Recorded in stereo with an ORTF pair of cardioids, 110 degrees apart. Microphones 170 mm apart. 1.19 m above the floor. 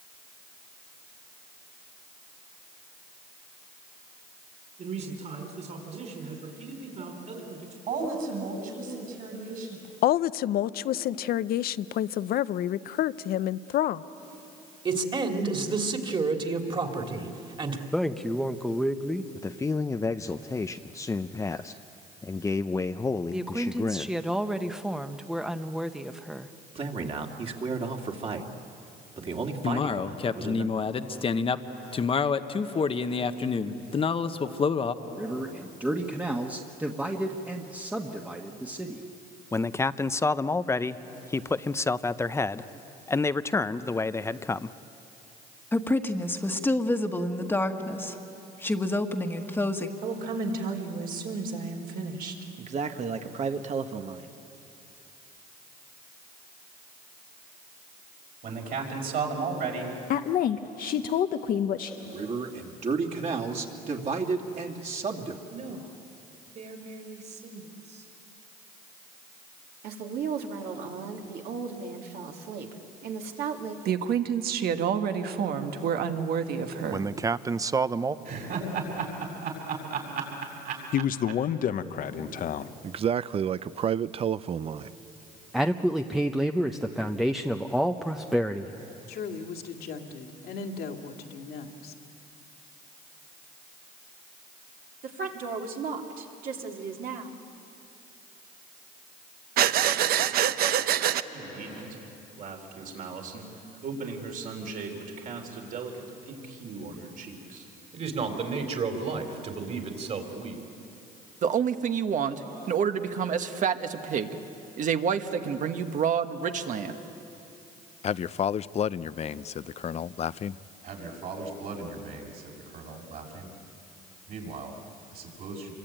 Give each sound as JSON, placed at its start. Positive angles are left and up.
{"t": 4.8, "sound": "a man speaking", "azimuth_deg": -45, "distance_m": 4.5}
{"t": 7.9, "sound": "a woman speaking", "azimuth_deg": -60, "distance_m": 8.5}
{"t": 10.0, "sound": "a woman speaking", "azimuth_deg": 65, "distance_m": 0.6}
{"t": 14.8, "sound": "a man speaking", "azimuth_deg": -30, "distance_m": 3.0}
{"t": 17.9, "sound": "a man speaking", "azimuth_deg": 0, "distance_m": 1.1}
{"t": 19.4, "sound": "a man speaking", "azimuth_deg": 15, "distance_m": 0.6}
{"t": 23.3, "sound": "a woman speaking", "azimuth_deg": -5, "distance_m": 1.2}
{"t": 26.8, "sound": "a man speaking", "azimuth_deg": -35, "distance_m": 2.5}
{"t": 29.6, "sound": "a man speaking", "azimuth_deg": 35, "distance_m": 1.0}
{"t": 35.0, "sound": "a man speaking", "azimuth_deg": -10, "distance_m": 1.5}
{"t": 39.5, "sound": "a man speaking", "azimuth_deg": 15, "distance_m": 0.6}
{"t": 45.7, "sound": "a woman speaking", "azimuth_deg": 10, "distance_m": 1.6}
{"t": 50.0, "sound": "a woman speaking", "azimuth_deg": -65, "distance_m": 4.5}
{"t": 52.6, "sound": "a man speaking", "azimuth_deg": -45, "distance_m": 1.4}
{"t": 58.4, "sound": "a man speaking", "azimuth_deg": -60, "distance_m": 5.5}
{"t": 60.1, "sound": "a woman speaking", "azimuth_deg": 55, "distance_m": 0.9}
{"t": 62.0, "sound": "a man speaking", "azimuth_deg": -40, "distance_m": 3.0}
{"t": 65.5, "sound": "a woman speaking", "azimuth_deg": -45, "distance_m": 5.5}
{"t": 69.8, "sound": "a woman speaking", "azimuth_deg": -70, "distance_m": 3.0}
{"t": 73.8, "sound": "a woman speaking", "azimuth_deg": -65, "distance_m": 1.6}
{"t": 76.9, "sound": "a man speaking", "azimuth_deg": -20, "distance_m": 0.7}
{"t": 78.2, "sound": "laughter", "azimuth_deg": -60, "distance_m": 7.5}
{"t": 80.9, "sound": "a man speaking", "azimuth_deg": 55, "distance_m": 0.9}
{"t": 82.8, "sound": "a man speaking", "azimuth_deg": -35, "distance_m": 0.5}
{"t": 85.5, "sound": "a man speaking", "azimuth_deg": 0, "distance_m": 0.7}
{"t": 89.1, "sound": "a woman speaking", "azimuth_deg": 70, "distance_m": 2.5}
{"t": 95.0, "sound": "a woman speaking", "azimuth_deg": -55, "distance_m": 3.0}
{"t": 99.6, "sound": "breathing", "azimuth_deg": -65, "distance_m": 0.7}
{"t": 101.3, "sound": "a man speaking", "azimuth_deg": -55, "distance_m": 4.0}
{"t": 107.9, "sound": "a man speaking", "azimuth_deg": -40, "distance_m": 3.5}
{"t": 111.4, "sound": "a man speaking", "azimuth_deg": -50, "distance_m": 1.4}
{"t": 118.0, "sound": "a man speaking", "azimuth_deg": 40, "distance_m": 0.5}
{"t": 120.8, "sound": "a man speaking", "azimuth_deg": -60, "distance_m": 6.5}